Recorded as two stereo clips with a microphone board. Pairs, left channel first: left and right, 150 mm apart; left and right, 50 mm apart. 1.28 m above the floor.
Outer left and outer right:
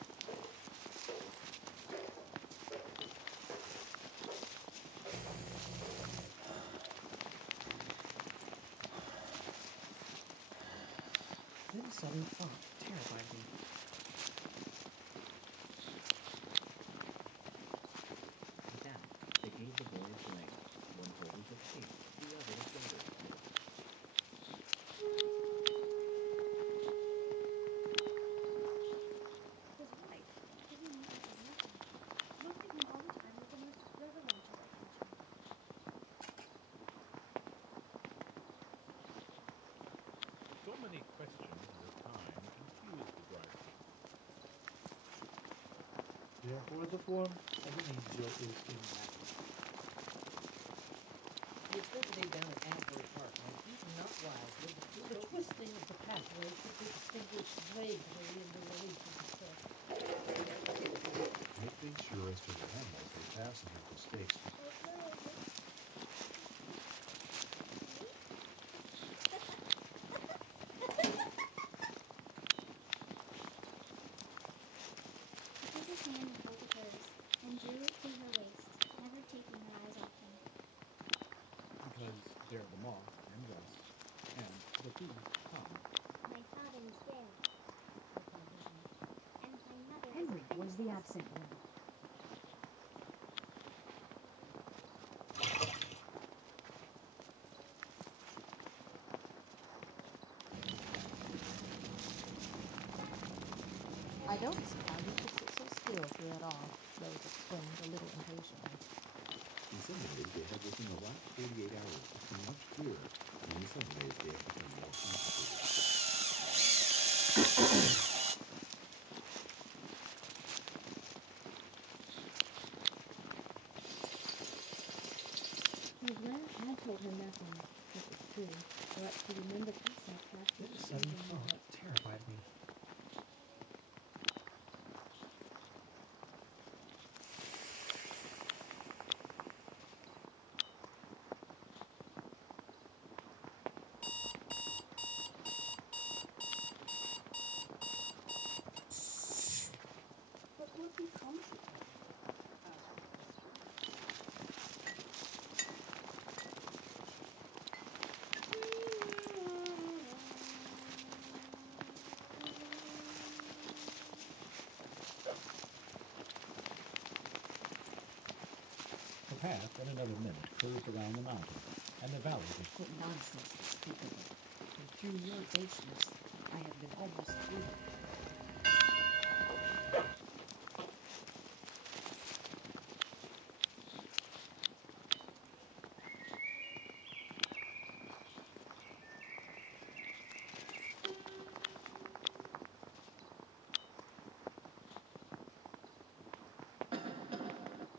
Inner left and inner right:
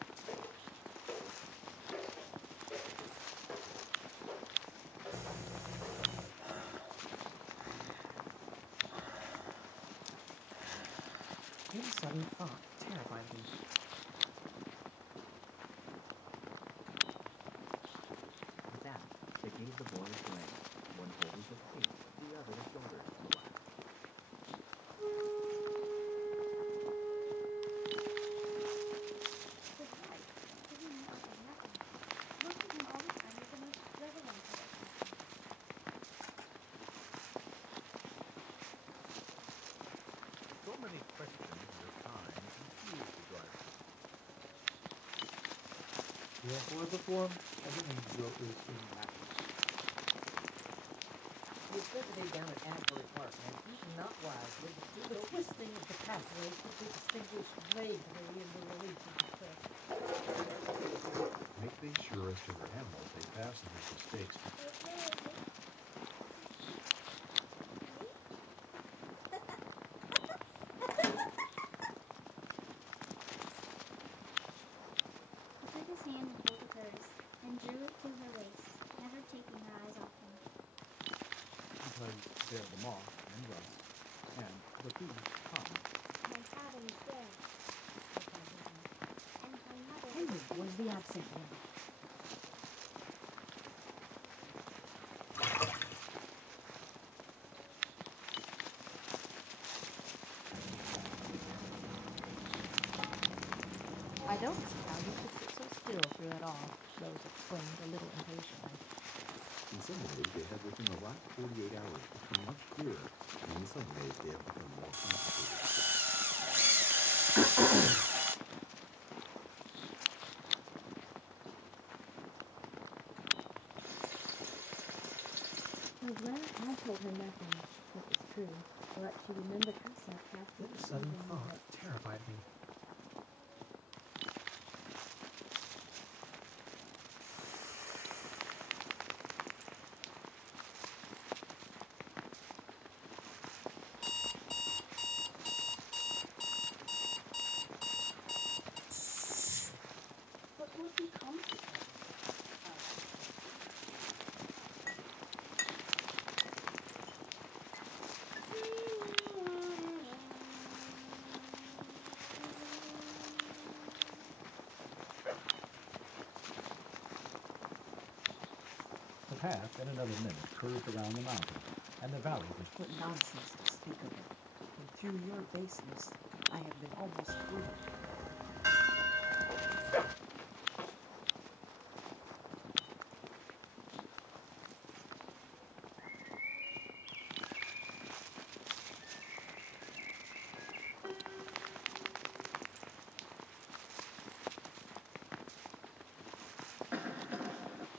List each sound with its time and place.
0.3 s footsteps: 40° left (ahead or behind), 1.8 m; by 6.1 s 30° right (ahead or behind), 3 m
5.1 s a hiss: 75° right (ahead or behind), 2.5 m
6.4 s a gasp: 35° right (ahead or behind), 1.7 m
11.7 s a man speaking: 70° right (ahead or behind), 1.0 m
18.7 s a man speaking: 80° left, 1.1 m
25.0 s a flute: 55° right (ahead or behind), 3 m
29.8 s a woman speaking: 75° right (ahead or behind), 3 m
36.2 s a camera shutter: 75° right (ahead or behind), 3.5 m
40.6 s a man speaking: 55° right (ahead or behind), 0.7 m
46.4 s a man speaking: 60° left (ahead or behind), 1.1 m
51.7 s a man speaking: 80° right, 2 m
55.1 s a man speaking: 50° left (ahead or behind), 1.3 m
59.9 s running footsteps: 65° right (ahead or behind), 3.5 m; by 61.5 s 60° right (ahead or behind), 2.5 m
61.5 s a man speaking: 30° right (ahead or behind), 2.5 m
64.6 s laughter: 50° left (ahead or behind), 1.8 m
70.9 s a microwave: 50° left (ahead or behind), 1.4 m
75.6 s a woman speaking: 45° right (ahead or behind), 2.5 m
81.8 s a man speaking: 75° left (ahead or behind), 0.7 m
86.3 s a man speaking: 65° right (ahead or behind), 0.9 m
90.1 s a woman speaking: 20° left (ahead or behind), 1.4 m
95.3 s a splash: 50° left (ahead or behind), 0.6 m
100.5 s whispering: 70° right (ahead or behind), 0.6 m
104.3 s a woman speaking: 25° left (ahead or behind), 0.8 m
109.7 s a man speaking: 70° left (ahead or behind), 1.3 m
114.9 s a drill: 45° right (ahead or behind), 1.0 m
117.3 s throat clearing: 35° right (ahead or behind), 3 m
123.8 s frying: 50° right (ahead or behind), 3 m
126.0 s a woman speaking: 70° left (ahead or behind), 1.1 m
130.6 s a man speaking: 80° right, 3.5 m
137.2 s a hiss: 65° right (ahead or behind), 2.5 m
143.9 s an alarm clock: 10° left (ahead or behind), 0.8 m
148.9 s a hiss: 60° right (ahead or behind), 2.5 m
150.6 s a woman speaking: 55° right (ahead or behind), 3.5 m
154.9 s a clink: 65° left (ahead or behind), 0.8 m
158.5 s singing: 20° right (ahead or behind), 2 m
164.8 s a zipper: 35° right (ahead or behind), 1.3 m
169.3 s a man speaking: 65° right (ahead or behind), 1.0 m
172.8 s a woman speaking: 65° right (ahead or behind), 1.1 m
177.3 s a bell: 75° right (ahead or behind), 1.5 m
179.5 s a zipper: 45° left (ahead or behind), 1.1 m
186.0 s a bird: 55° right (ahead or behind), 1.5 m
191.0 s a piano: 35° right (ahead or behind), 0.9 m
196.9 s a cough: 35° right (ahead or behind), 1.6 m